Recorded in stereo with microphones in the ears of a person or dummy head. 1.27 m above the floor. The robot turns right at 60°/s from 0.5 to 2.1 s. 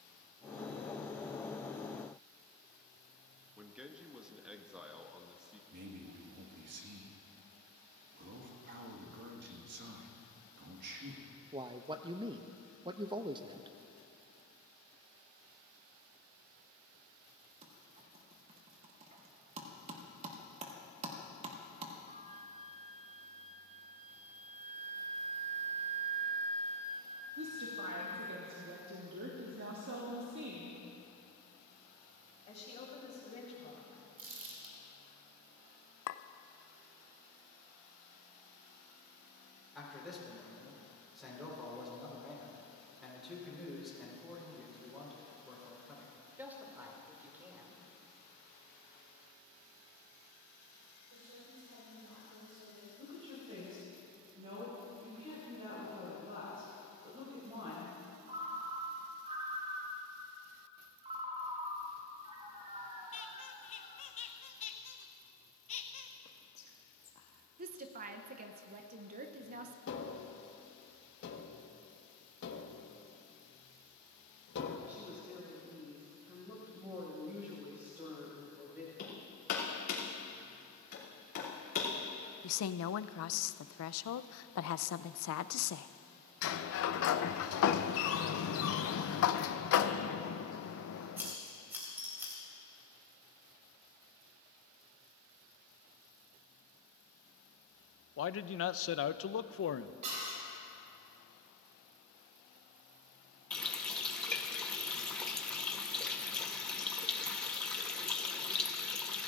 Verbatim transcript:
When Genji was in exile on the sea... Maybe we won't be seen. We'll overpower the guards inside. Don't shoot. Why, what you mean? What you've always meant. This defiance against death and dirt is now seldom seen. As she opened the syringe book, after this point, Sandoval was another man, and the two canoes and four Indians we wanted were forthcoming. Justify it if you can. Look at your face. No, you can't do that without a glass. But look at mine. This defiance against wet and dirt is now... She was very mean and looked more than usually stern and forbidding. You say no one crosses the threshold, but has something sad to say. Why did you not set out to look for him?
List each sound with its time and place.
3.6 s a man speaking: 5° right (ahead or behind), 0.7 m
5.7 s a man speaking: 55° right (ahead or behind), 1.6 m
11.5 s a man speaking: 25° right (ahead or behind), 0.5 m
17.6 s typing on a keyboard: 35° right (ahead or behind), 1.5 m
22.1 s a flute: 30° right (ahead or behind), 0.8 m
27.4 s a woman speaking: 60° right (ahead or behind), 1.5 m
32.5 s a woman speaking: 35° left (ahead or behind), 5 m
34.2 s crumpling: 40° right (ahead or behind), 2.5 m
36.1 s a clink: 70° left (ahead or behind), 0.5 m
39.7 s a man speaking: centre (ahead or behind), 3.5 m
46.4 s a man speaking: 10° right (ahead or behind), 2.5 m
51.1 s a woman speaking: 85° right, 4 m
53.0 s a woman speaking: 30° right (ahead or behind), 5 m
58.3 s a ringtone: 30° right (ahead or behind), 1.4 m
63.1 s a squeak: 35° left (ahead or behind), 0.9 m
66.2 s whispering: 35° left (ahead or behind), 1.1 m
67.6 s a woman speaking: 40° right (ahead or behind), 0.7 m
69.9 s tapping: 60° left (ahead or behind), 1.4 m
74.9 s a woman speaking: 10° right (ahead or behind), 6 m
79.0 s hammering: 55° left (ahead or behind), 3 m
82.4 s a woman speaking: 80° left, 0.5 m
86.4 s a sliding door: 70° left (ahead or behind), 0.7 m
91.2 s scissors: 10° right (ahead or behind), 3.5 m
98.2 s a man speaking: 65° left (ahead or behind), 0.5 m
100.0 s dishes clattering: 40° right (ahead or behind), 6.5 m
103.5 s a running tap: 5° left (ahead or behind), 1.0 m